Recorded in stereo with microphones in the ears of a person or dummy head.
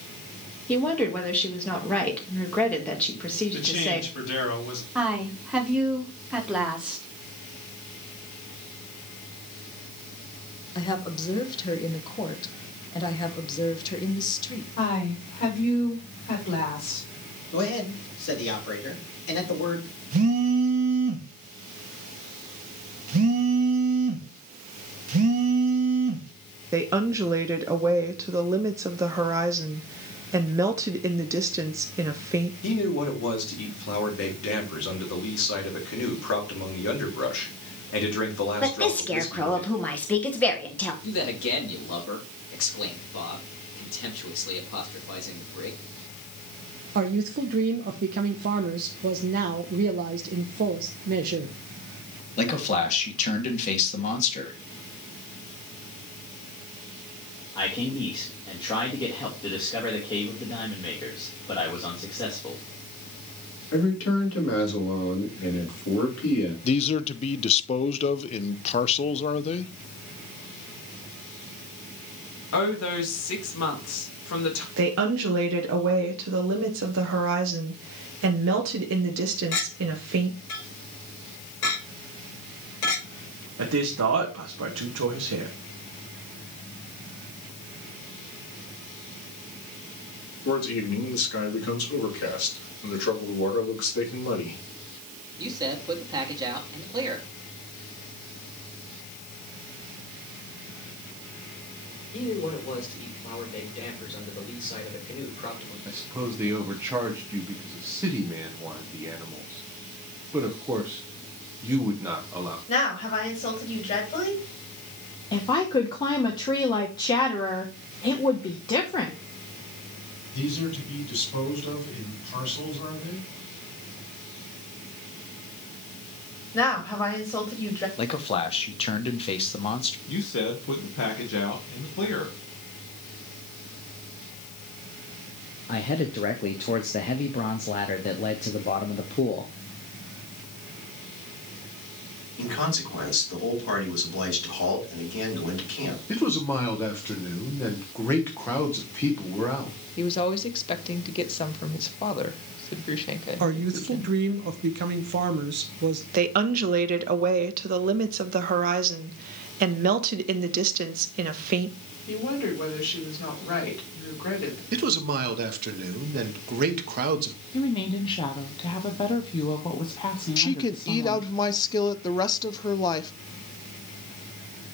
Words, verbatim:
He wondered whether she was not right and regretted that she proceeded the to say... The change for Darrow was... I have you at last. I have observed her in the court, and I have observed her in the street. I have you at last. Go ahead, said the operator, and at the word... They undulated away to the limits of the horizon and melted in the distance in a faint... He knew what it was to eat flour-baked dampers under the lee side of a canoe propped among the underbrush, and to drink the last... But this scarecrow of whom I speak is very intelligent. Do that again, you lover, exclaimed Bob, contemptuously apostrophizing the brig. Our youthful dream of becoming farmers was now realized in fullest measure. Like a flash, she turned and faced the monster. I came east and tried to get help to discover the cave of the diamond makers, but I was unsuccessful. I returned to Mazalon, and at four p m These are to be disposed of in parcels, are they? Oh, those six months from the time... They undulated away to the limits of the horizon and melted in the distance in a faint... At this thought, Passepartout tore his hair. Towards evening, the sky becomes overcast, and the troubled water looks thick and muddy. You said put the package out and clear. He knew what it was to eat flour-baked dampers under the lee side of a canoe propped on... I suppose they overcharged you because a city man wanted the animals. But of course, you would not allow... Now, have I insulted you dreadfully? If I could climb a tree like Chatterer, it would be different. These are to be disposed of in parcels, are they? Now, have I insulted you dreadfully? Like a flash, she turned and faced the monster. You said put the package out in the clear. I headed directly towards the heavy bronze ladder that led to the bottom of the pool. In consequence, the whole party was obliged to halt and again go into camp. It was a mild afternoon, and great crowds of people were out. He was always expecting to get some from his father, said Grushenka. Our youthful dream of becoming farmers was... They undulated away to the limits of the horizon and melted in the distance in a faint... He wondered whether she was not right and regretted. It was a mild afternoon, and great crowds of... He remained in shadow to have a better view of what was passing. She could eat out of my skillet the rest of her life.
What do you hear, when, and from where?
0.7 s a woman speaking: 10° left (ahead or behind), 1.5 m
3.5 s a man speaking: 80° left, 3 m
5.0 s a woman speaking: centre (ahead or behind), 1.6 m
10.8 s a woman speaking: 25° left (ahead or behind), 1.3 m
14.8 s a woman speaking: 50° left (ahead or behind), 4.5 m
17.5 s a man speaking: 85° left, 4.5 m
20.1 s a phone buzzing: 40° right (ahead or behind), 1.1 m
26.7 s a woman speaking: 20° right (ahead or behind), 0.6 m
32.6 s a man speaking: 80° left, 2.5 m
38.6 s a woman speaking: 10° left (ahead or behind), 1.5 m
41.0 s a man speaking: 75° left (ahead or behind), 3 m
47.0 s a woman speaking: 50° right (ahead or behind), 0.9 m
52.4 s a man speaking: 40° left (ahead or behind), 2.5 m
57.5 s a man speaking: 25° left (ahead or behind), 1.7 m
63.7 s a man speaking: 85° left, 3.5 m
66.6 s a man speaking: 35° left (ahead or behind), 0.6 m
72.5 s a woman speaking: 85° left, 2.5 m
74.8 s a woman speaking: 75° right (ahead or behind), 1.2 m
79.5 s a clink: 75° left (ahead or behind), 5 m
83.6 s a man speaking: 80° right, 1.4 m
90.5 s a man speaking: 85° left, 3 m
95.4 s a man speaking: 20° right (ahead or behind), 2.5 m
102.1 s a man speaking: 40° left (ahead or behind), 3.5 m
105.8 s a man speaking: 10° right (ahead or behind), 1.0 m
112.7 s a woman speaking: 45° left (ahead or behind), 4.5 m
115.3 s a woman speaking: 25° left (ahead or behind), 0.9 m
120.3 s a man speaking: 50° left (ahead or behind), 5.5 m
126.5 s a woman speaking: 20° left (ahead or behind), 2.5 m
128.0 s a man speaking: 35° left (ahead or behind), 0.8 m
130.1 s a man speaking: 75° left (ahead or behind), 1.4 m
135.7 s a man speaking: 40° left (ahead or behind), 0.7 m
142.4 s a man speaking: 85° left, 5 m
146.1 s a man speaking: 15° left (ahead or behind), 1.2 m
150.0 s a woman speaking: 30° left (ahead or behind), 0.9 m
153.4 s a woman speaking: 55° right (ahead or behind), 0.9 m
156.1 s a woman speaking: 50° right (ahead or behind), 1.0 m
162.1 s a woman speaking: 65° left (ahead or behind), 4 m
164.7 s a man speaking: 55° right (ahead or behind), 1.3 m
167.5 s a woman speaking: 30° left (ahead or behind), 0.8 m
170.4 s a woman speaking: 25° left (ahead or behind), 0.6 m